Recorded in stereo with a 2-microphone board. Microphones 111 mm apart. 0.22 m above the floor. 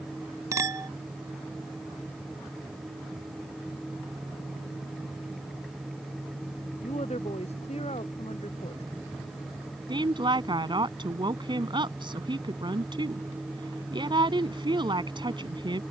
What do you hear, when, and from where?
0.5 s a clink: 30° right (ahead or behind)
6.8 s a woman speaking: 75° left (ahead or behind)
9.9 s a woman speaking: 45° right (ahead or behind)